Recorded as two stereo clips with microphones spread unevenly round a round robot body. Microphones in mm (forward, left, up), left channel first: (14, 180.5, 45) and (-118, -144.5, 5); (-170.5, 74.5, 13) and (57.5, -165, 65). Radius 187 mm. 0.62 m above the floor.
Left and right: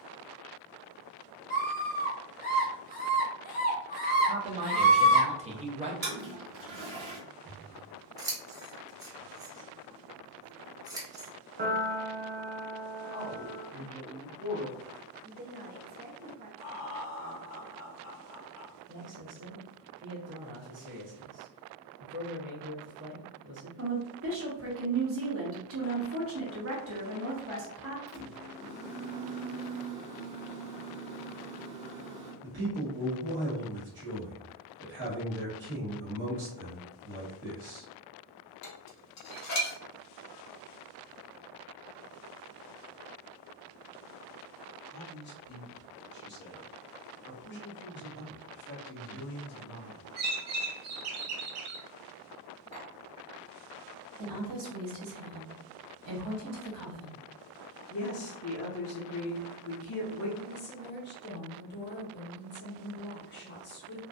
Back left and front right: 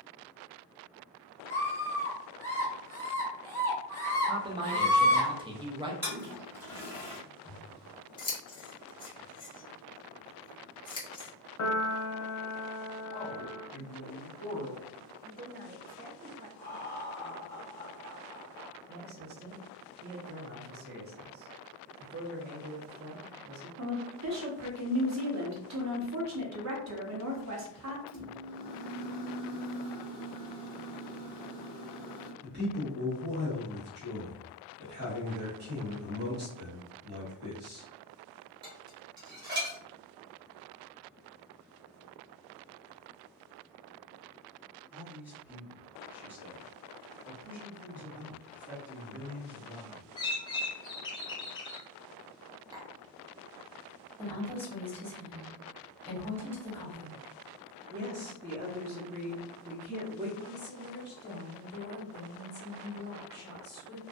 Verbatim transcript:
Oppenheimer shall now take you right with you. Next instant, he looked around in seriousness. Before they were able to flight, was he? On Bishoprick in New Zealand to an unfortunate director of a Northwest Patent. The people were wild with joy at having their king amongst them like this. How do you speak? She said. We're pushing things along, affecting millions of lives. Malthus raised his hand and pointed to the coffin. Yes, the others agreed. We can't wait. The marriage down, the door opened, and something black shot swiftly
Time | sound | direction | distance
1.5 | a scream | 100° left | 1.0 m
4.3 | a man speaking | 125° right | 0.5 m
6.0 | a toilet flushing | 135° right | 1.7 m
7.5 | scissors | 175° right | 0.9 m
11.6 | a piano | straight behind | 0.6 m
13.1 | a man speaking | 175° right | 0.9 m
15.2 | a woman speaking | 110° right | 0.6 m
16.6 | laughter | 70° left | 1.1 m
18.9 | a man speaking | 105° right | 0.8 m
23.8 | a woman speaking | 80° right | 0.8 m
28.1 | a microwave | 170° right | 1.2 m
32.4 | a man speaking | 105° right | 1.4 m
38.6 | dishes clattering | 35° left | 0.6 m
44.9 | a man speaking | 55° left | 0.8 m
50.2 | a bird | 145° right | 0.5 m
52.7 | tapping | 130° right | 0.7 m
54.2 | a woman speaking | 145° right | 1.6 m
57.9 | a woman speaking | 30° left | 0.6 m
60.4 | a woman speaking | 120° left | 0.9 m